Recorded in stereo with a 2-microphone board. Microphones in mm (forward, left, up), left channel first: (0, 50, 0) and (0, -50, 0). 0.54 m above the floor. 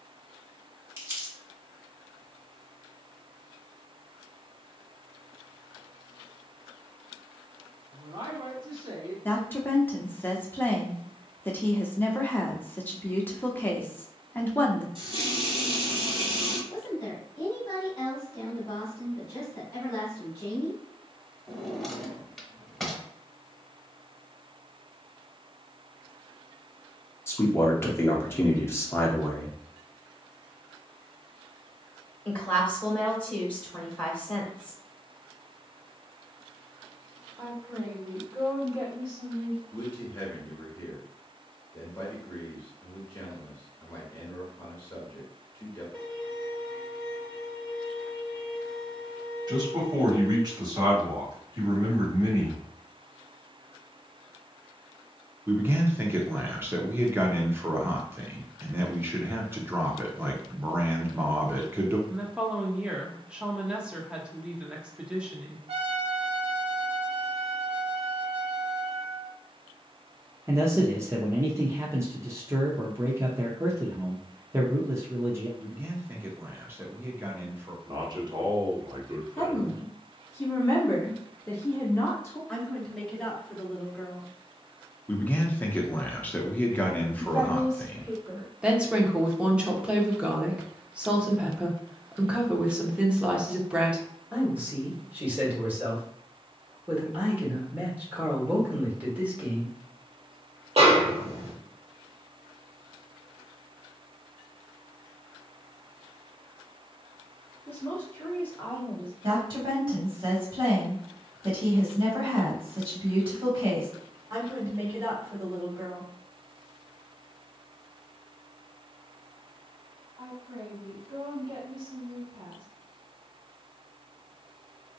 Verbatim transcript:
Doctor Benton says plain that he has never had such a beautiful case, and one that Wasn't there anybody else down to Boston but just that everlasting Jamie? Sweetwater took the opportunity to slide away. And collapsible metal tubes, twenty-five cents. I pray you go and get me some. Would to heaven you were here. Then by degrees and with gentleness I might enter upon a subject too delicate. Just before he reached the sidewalk, he remembered Minnie. We began to think at last that we had got in for a hot thing, and that we should have to drop it like Brand Mob at Cadoc. In the following year, Shalmaneser had to lead an expedition in. And thus it is that when anything happens to disturb or break up their earthly home, their rootless religion. We began to think at last that we had got in for not at all, my good friend. Suddenly, he remembered that he had not told. I'm going to make it up for the little girl. We began to think at last that we had got in for a hot thing. Paper. Then sprinkle with one chopped clove of garlic, salt and pepper, and cover with some thin slices of bread. I will see, she said to herself, whether I cannot match Carl Wokenlicht at this game. This most curious island is... Doctor Benton says plain that he has never had such a beautiful case. I'm going to make it up for the little girl. I pray thee, go and get me some repast.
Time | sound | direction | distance
1.0 | crumpling | 25° right (ahead or behind) | 1.5 m
7.9 | a woman speaking | 50° right (ahead or behind) | 1.3 m
9.2 | a woman speaking | 20° left (ahead or behind) | 0.7 m
14.9 | a running tap | 65° right (ahead or behind) | 1.6 m
16.7 | a woman speaking | 40° left (ahead or behind) | 1.4 m
21.5 | a drawer | 5° left (ahead or behind) | 0.9 m
27.3 | a man speaking | 25° left (ahead or behind) | 0.8 m
32.2 | a woman speaking | 20° left (ahead or behind) | 1.6 m
37.4 | a woman speaking | 25° right (ahead or behind) | 1.6 m
39.7 | a man speaking | 25° left (ahead or behind) | 1.1 m
45.9 | a violin | 10° left (ahead or behind) | 1.7 m
49.5 | a man speaking | 45° right (ahead or behind) | 1.7 m
55.5 | a man speaking | 20° right (ahead or behind) | 0.8 m
62.1 | a woman speaking | 10° right (ahead or behind) | 0.7 m
65.7 | a trumpet | 80° right | 1.1 m
70.5 | a man speaking | 25° right (ahead or behind) | 0.6 m
75.6 | a man speaking | 20° right (ahead or behind) | 0.8 m
77.9 | a man speaking | 45° right (ahead or behind) | 1.0 m
79.4 | a woman speaking | 30° left (ahead or behind) | 1.5 m
82.5 | a woman speaking | 10° left (ahead or behind) | 1.3 m
85.1 | a man speaking | 15° left (ahead or behind) | 0.6 m
87.2 | a woman speaking | 30° right (ahead or behind) | 0.9 m
88.6 | a woman speaking | 10° right (ahead or behind) | 0.9 m
94.3 | a man speaking | 15° right (ahead or behind) | 1.5 m
100.8 | a snare drum | 70° right (ahead or behind) | 1.3 m
107.7 | a woman speaking | 20° left (ahead or behind) | 1.1 m
109.2 | a woman speaking | 45° right (ahead or behind) | 1.6 m
114.3 | a woman speaking | 25° right (ahead or behind) | 2 m
120.2 | a woman speaking | 50° right (ahead or behind) | 1.8 m